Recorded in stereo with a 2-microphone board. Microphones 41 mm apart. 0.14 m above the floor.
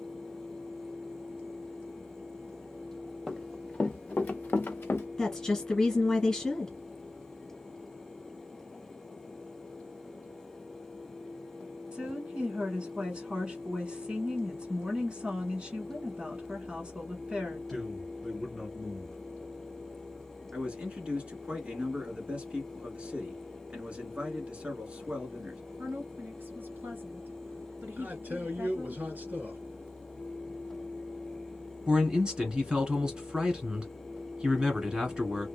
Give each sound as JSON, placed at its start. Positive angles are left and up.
{"t": 3.3, "sound": "running footsteps", "side_deg": 5, "distance_m": 1.0}
{"t": 5.2, "sound": "a woman speaking", "side_deg": 15, "distance_m": 1.8}
{"t": 11.9, "sound": "a woman speaking", "side_deg": -20, "distance_m": 1.6}
{"t": 17.7, "sound": "a man speaking", "side_deg": 5, "distance_m": 1.6}
{"t": 20.5, "sound": "a man speaking", "side_deg": -30, "distance_m": 1.2}
{"t": 25.8, "sound": "a woman speaking", "side_deg": -55, "distance_m": 1.9}
{"t": 28.0, "sound": "a man speaking", "side_deg": -45, "distance_m": 2.0}
{"t": 31.9, "sound": "a man speaking", "side_deg": -20, "distance_m": 1.3}